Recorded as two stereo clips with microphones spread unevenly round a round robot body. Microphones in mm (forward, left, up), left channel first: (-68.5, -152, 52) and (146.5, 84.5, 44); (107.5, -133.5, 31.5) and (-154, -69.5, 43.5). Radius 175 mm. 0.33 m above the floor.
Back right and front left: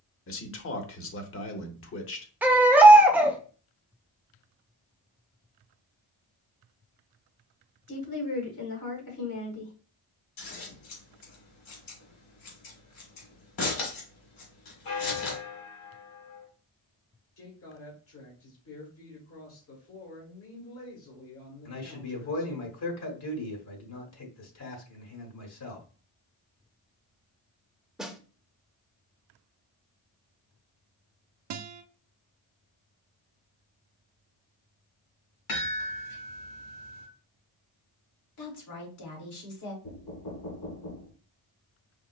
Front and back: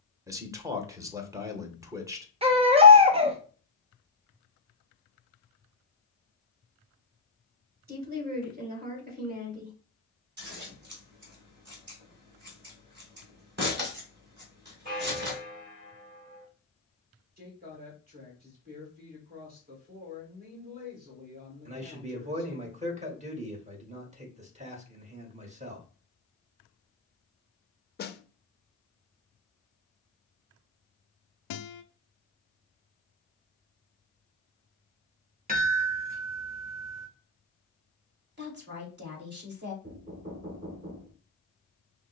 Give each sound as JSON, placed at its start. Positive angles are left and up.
{"t": 0.3, "sound": "a man speaking", "azimuth_deg": -120, "distance_m": 1.0}
{"t": 2.4, "sound": "a baby crying", "azimuth_deg": 125, "distance_m": 0.6}
{"t": 7.9, "sound": "a woman speaking", "azimuth_deg": -145, "distance_m": 2.5}
{"t": 10.4, "sound": "scissors", "azimuth_deg": -145, "distance_m": 2.5}
{"t": 14.8, "sound": "a bell", "azimuth_deg": -140, "distance_m": 2.5}
{"t": 17.4, "sound": "a woman speaking", "azimuth_deg": -155, "distance_m": 1.9}
{"t": 21.6, "sound": "a man speaking", "azimuth_deg": -135, "distance_m": 1.6}
{"t": 28.0, "sound": "a snare drum", "azimuth_deg": -40, "distance_m": 0.7}
{"t": 31.5, "sound": "a guitar", "azimuth_deg": 0, "distance_m": 0.5}
{"t": 35.5, "sound": "a chime", "azimuth_deg": -135, "distance_m": 3.0}
{"t": 38.4, "sound": "a woman speaking", "azimuth_deg": -150, "distance_m": 1.9}
{"t": 39.8, "sound": "knocking", "azimuth_deg": -140, "distance_m": 2.5}